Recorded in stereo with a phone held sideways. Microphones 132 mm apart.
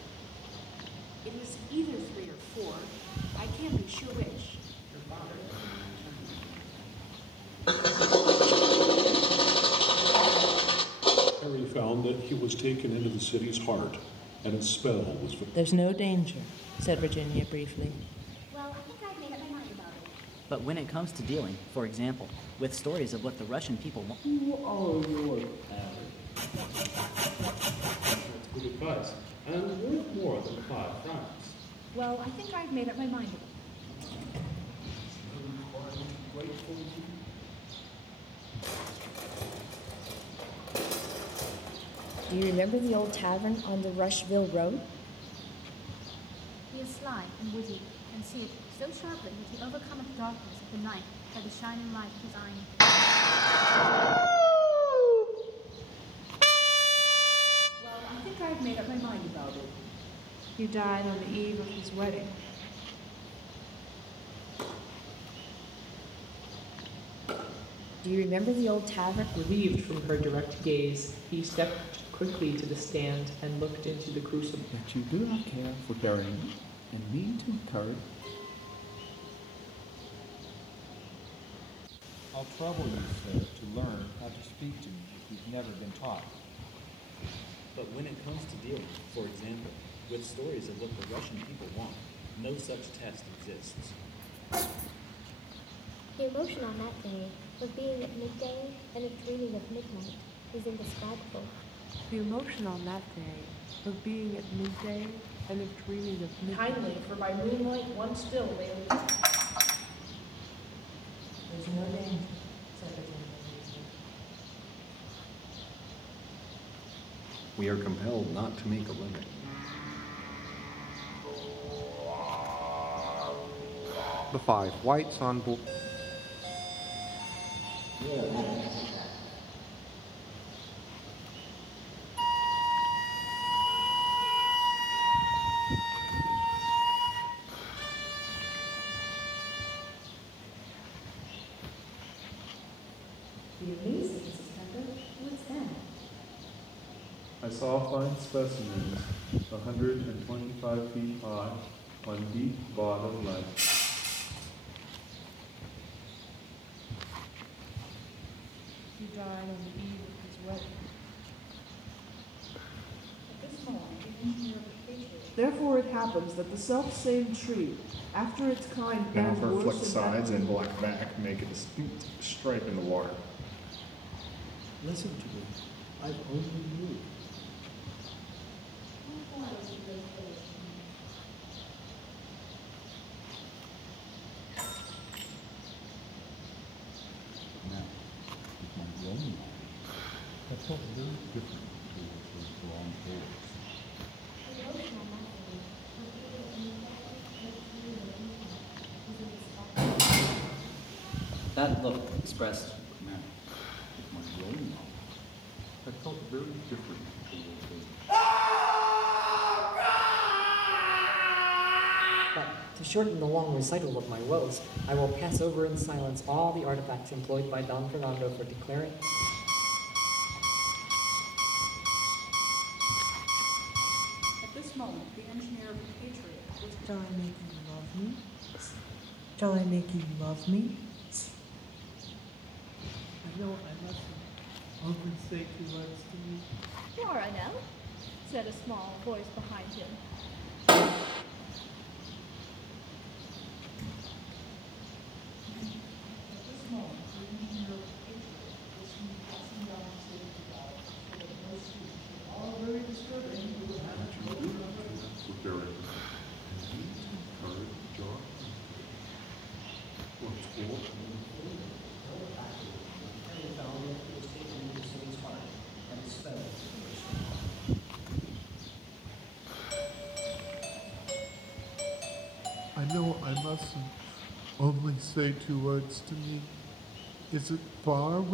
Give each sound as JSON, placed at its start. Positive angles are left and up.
{"t": 1.2, "sound": "a woman speaking", "side_deg": -75, "distance_m": 2.0}
{"t": 4.9, "sound": "a man speaking", "side_deg": -40, "distance_m": 8.0}
{"t": 7.7, "sound": "a drill", "side_deg": 45, "distance_m": 0.7}
{"t": 11.4, "sound": "a man speaking", "side_deg": 65, "distance_m": 1.4}
{"t": 15.6, "sound": "a woman speaking", "side_deg": 65, "distance_m": 0.5}
{"t": 18.5, "sound": "a woman speaking", "side_deg": -45, "distance_m": 3.5}
{"t": 20.5, "sound": "a man speaking", "side_deg": 5, "distance_m": 0.6}
{"t": 24.2, "sound": "a man speaking", "side_deg": 55, "distance_m": 1.6}
{"t": 26.4, "sound": "sawing", "side_deg": -55, "distance_m": 1.2}
{"t": 28.3, "sound": "a woman speaking", "side_deg": 75, "distance_m": 3.5}
{"t": 31.9, "sound": "a woman speaking", "side_deg": -85, "distance_m": 1.7}
{"t": 33.5, "sound": "a cupboard door", "side_deg": -80, "distance_m": 9.0}
{"t": 35.0, "sound": "a man speaking", "side_deg": 30, "distance_m": 5.5}
{"t": 38.6, "sound": "a drawer", "side_deg": 30, "distance_m": 3.5}
{"t": 42.3, "sound": "a woman speaking", "side_deg": 70, "distance_m": 0.6}
{"t": 46.7, "sound": "a woman speaking", "side_deg": -20, "distance_m": 1.3}
{"t": 52.8, "sound": "a scream", "side_deg": 25, "distance_m": 0.9}
{"t": 56.4, "sound": "a trumpet", "side_deg": -55, "distance_m": 0.5}
{"t": 57.8, "sound": "a woman speaking", "side_deg": -85, "distance_m": 3.0}
{"t": 60.6, "sound": "a woman speaking", "side_deg": -80, "distance_m": 1.6}
{"t": 64.6, "sound": "chopping", "side_deg": -65, "distance_m": 6.5}
{"t": 68.0, "sound": "a woman speaking", "side_deg": -85, "distance_m": 0.9}
{"t": 69.3, "sound": "a woman speaking", "side_deg": -65, "distance_m": 1.4}
{"t": 74.7, "sound": "a man speaking", "side_deg": 45, "distance_m": 0.9}
{"t": 78.2, "sound": "a clink", "side_deg": -15, "distance_m": 5.5}
{"t": 82.3, "sound": "a man speaking", "side_deg": 60, "distance_m": 0.8}
{"t": 87.8, "sound": "a man speaking", "side_deg": 75, "distance_m": 1.3}
{"t": 94.2, "sound": "cutlery clinking", "side_deg": -25, "distance_m": 0.8}
{"t": 96.2, "sound": "a woman speaking", "side_deg": 60, "distance_m": 0.7}
{"t": 102.1, "sound": "a woman speaking", "side_deg": -10, "distance_m": 0.9}
{"t": 106.4, "sound": "a woman speaking", "side_deg": -70, "distance_m": 3.5}
{"t": 108.9, "sound": "a doorbell", "side_deg": -25, "distance_m": 0.9}
{"t": 111.5, "sound": "a woman speaking", "side_deg": -25, "distance_m": 7.0}
{"t": 117.6, "sound": "a man speaking", "side_deg": 0, "distance_m": 1.6}
{"t": 119.3, "sound": "singing", "side_deg": -65, "distance_m": 7.5}
{"t": 124.3, "sound": "a man speaking", "side_deg": -10, "distance_m": 0.6}
{"t": 125.7, "sound": "a doorbell", "side_deg": -45, "distance_m": 2.5}
{"t": 132.2, "sound": "a flute", "side_deg": 0, "distance_m": 1.6}
{"t": 137.8, "sound": "a trumpet", "side_deg": -40, "distance_m": 6.5}
{"t": 143.6, "sound": "a woman speaking", "side_deg": 20, "distance_m": 3.5}
{"t": 147.4, "sound": "a man speaking", "side_deg": 0, "distance_m": 2.0}
{"t": 153.6, "sound": "crushing", "side_deg": -75, "distance_m": 2.5}
{"t": 159.0, "sound": "a woman speaking", "side_deg": -45, "distance_m": 1.5}
{"t": 163.3, "sound": "a woman speaking", "side_deg": 65, "distance_m": 2.0}
{"t": 165.4, "sound": "a woman speaking", "side_deg": -70, "distance_m": 1.1}
{"t": 169.1, "sound": "a man speaking", "side_deg": -70, "distance_m": 1.4}
{"t": 174.8, "sound": "a man speaking", "side_deg": -75, "distance_m": 1.9}
{"t": 179.0, "sound": "a woman speaking", "side_deg": 50, "distance_m": 7.0}
{"t": 184.5, "sound": "a bell", "side_deg": -65, "distance_m": 4.0}
{"t": 187.6, "sound": "a man speaking", "side_deg": 70, "distance_m": 0.9}
{"t": 194.5, "sound": "a woman speaking", "side_deg": -40, "distance_m": 6.5}
{"t": 199.8, "sound": "a door slam", "side_deg": -85, "distance_m": 6.0}
{"t": 201.6, "sound": "a man speaking", "side_deg": 40, "distance_m": 2.5}
{"t": 202.9, "sound": "a man speaking", "side_deg": 30, "distance_m": 1.9}
{"t": 208.1, "sound": "a scream", "side_deg": 20, "distance_m": 10.0}
{"t": 212.3, "sound": "a man speaking", "side_deg": -65, "distance_m": 1.6}
{"t": 219.0, "sound": "an alarm clock", "side_deg": -35, "distance_m": 2.5}
{"t": 224.4, "sound": "a woman speaking", "side_deg": -15, "distance_m": 2.5}
{"t": 226.8, "sound": "a woman speaking", "side_deg": 25, "distance_m": 1.3}
{"t": 229.4, "sound": "a woman speaking", "side_deg": -45, "distance_m": 1.2}
{"t": 233.2, "sound": "a man speaking", "side_deg": -60, "distance_m": 1.2}
{"t": 237.0, "sound": "a woman speaking", "side_deg": -75, "distance_m": 0.6}
{"t": 240.7, "sound": "a gunshot", "side_deg": -40, "distance_m": 0.6}
{"t": 243.8, "sound": "a squeak", "side_deg": -20, "distance_m": 3.0}
{"t": 246.3, "sound": "a woman speaking", "side_deg": -60, "distance_m": 6.5}
{"t": 252.2, "sound": "a man speaking", "side_deg": -90, "distance_m": 8.0}
{"t": 253.9, "sound": "a man speaking", "side_deg": -80, "distance_m": 3.0}
{"t": 260.9, "sound": "a man speaking", "side_deg": 45, "distance_m": 8.5}
{"t": 263.3, "sound": "a man speaking", "side_deg": 5, "distance_m": 7.5}
{"t": 269.7, "sound": "a doorbell", "side_deg": 0, "distance_m": 4.0}
{"t": 272.8, "sound": "a man speaking", "side_deg": -40, "distance_m": 0.5}